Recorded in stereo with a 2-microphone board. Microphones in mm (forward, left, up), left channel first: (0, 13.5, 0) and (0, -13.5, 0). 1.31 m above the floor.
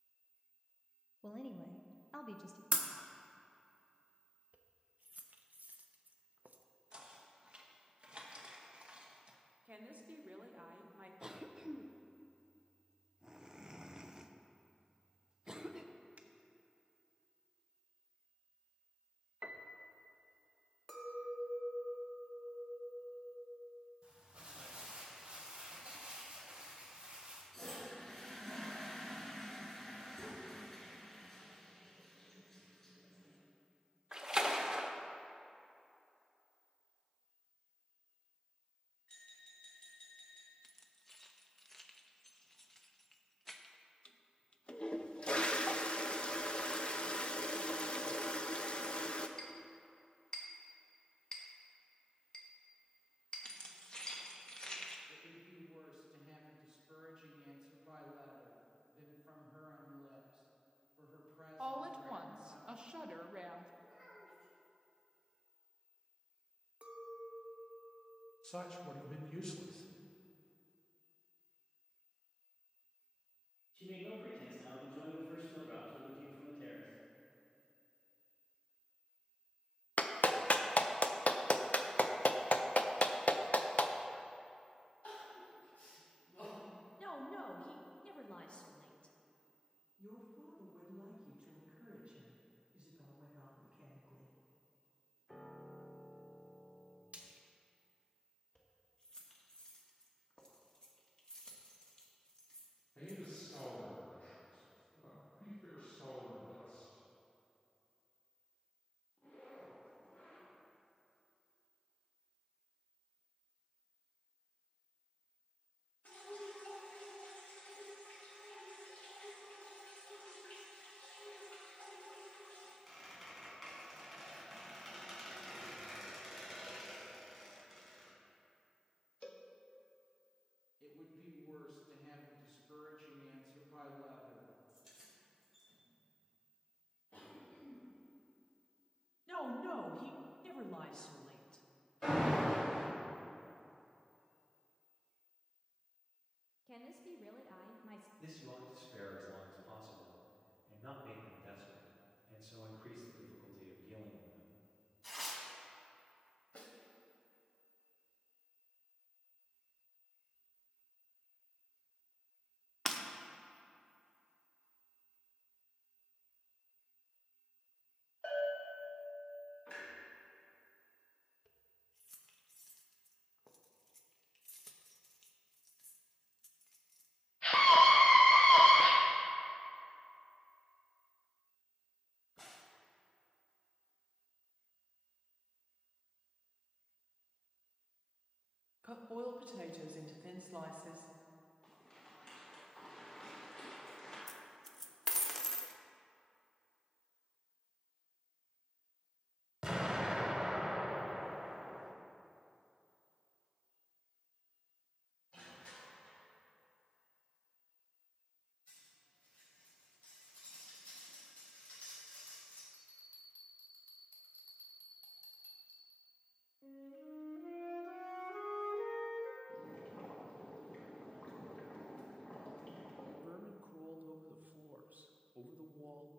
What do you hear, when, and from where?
1.2 s a woman speaking: 15° left (ahead or behind), 0.5 m
2.7 s breaking glass: 45° right (ahead or behind), 0.9 m
4.5 s keys jangling: 75° right (ahead or behind), 0.6 m
6.9 s knocking: 45° right (ahead or behind), 1.3 m
9.7 s a woman speaking: 70° right (ahead or behind), 1.2 m
11.2 s a cough: 25° right (ahead or behind), 0.7 m
16.2 s a finger snap: 65° right (ahead or behind), 0.7 m
19.4 s a piano: 45° right (ahead or behind), 0.7 m
20.9 s a clink: 10° left (ahead or behind), 1.1 m
24.0 s crumpling: 45° right (ahead or behind), 4.5 m
27.5 s a toilet flushing: 20° left (ahead or behind), 4 m
34.1 s a splash: 25° right (ahead or behind), 1.1 m
39.1 s tapping: 40° left (ahead or behind), 4 m
40.6 s keys jangling: 10° left (ahead or behind), 0.7 m
44.0 s a toilet flushing: 40° left (ahead or behind), 0.6 m
49.4 s a clink: 25° left (ahead or behind), 1.4 m
53.5 s keys jangling: 35° left (ahead or behind), 1.1 m
55.1 s a woman speaking: 25° right (ahead or behind), 3 m
61.6 s a woman speaking: 40° right (ahead or behind), 0.9 m
63.8 s a child speaking: 10° right (ahead or behind), 2.5 m
66.8 s a clink: 60° right (ahead or behind), 0.9 m
68.4 s a man speaking: 30° left (ahead or behind), 1.5 m
73.7 s a man speaking: 45° left (ahead or behind), 4.5 m
80.0 s a clap: 65° left (ahead or behind), 0.6 m
85.0 s crying: 80° left, 4.5 m
87.0 s a woman speaking: 40° left (ahead or behind), 1.3 m
90.0 s a woman speaking: 60° right (ahead or behind), 3 m
95.3 s a piano: 10° left (ahead or behind), 1.2 m
97.1 s frying: 55° right (ahead or behind), 1.3 m
98.5 s keys jangling: 35° left (ahead or behind), 1.6 m
103.0 s a man speaking: 75° left (ahead or behind), 3.5 m
109.2 s a zipper: 75° left (ahead or behind), 2.5 m
116.0 s dripping: 80° left, 2.5 m
122.9 s a squeak: 5° right (ahead or behind), 3.5 m
129.2 s a cowbell: 35° left (ahead or behind), 1.0 m
130.8 s a woman speaking: 15° left (ahead or behind), 2 m
134.7 s keys jangling: 15° right (ahead or behind), 3.5 m
137.1 s a cough: 80° left, 2.5 m
139.3 s a woman speaking: 35° left (ahead or behind), 1.2 m
142.0 s an alarm: 20° left (ahead or behind), 4.5 m
146.7 s a woman speaking: 10° left (ahead or behind), 0.7 m
148.2 s a man speaking: 5° left (ahead or behind), 3.5 m
155.0 s tearing paper: 5° left (ahead or behind), 1.9 m
156.6 s a snare drum: 50° left (ahead or behind), 1.6 m
162.8 s breaking glass: 15° left (ahead or behind), 0.9 m
168.2 s a bell: 70° left (ahead or behind), 3.5 m
169.7 s a clunk: 55° left (ahead or behind), 4.5 m
171.4 s keys jangling: 5° left (ahead or behind), 1.0 m
177.4 s a scream: 40° left (ahead or behind), 0.7 m
182.4 s a crack: 10° left (ahead or behind), 1.2 m
188.8 s a woman speaking: 70° right (ahead or behind), 1.3 m
191.6 s a rattle: 35° left (ahead or behind), 4 m
194.3 s a dropped coin: 10° left (ahead or behind), 0.9 m
199.6 s an explosion: 25° right (ahead or behind), 1.3 m
205.3 s crushing: 50° left (ahead or behind), 4.5 m
208.7 s cutlery clinking: 65° left (ahead or behind), 4.5 m
212.7 s a bell: 65° left (ahead or behind), 1.7 m
216.6 s a flute: centre (ahead or behind), 1.3 m
219.5 s boiling: 55° left (ahead or behind), 2.5 m
223.2 s a woman speaking: 85° right, 0.9 m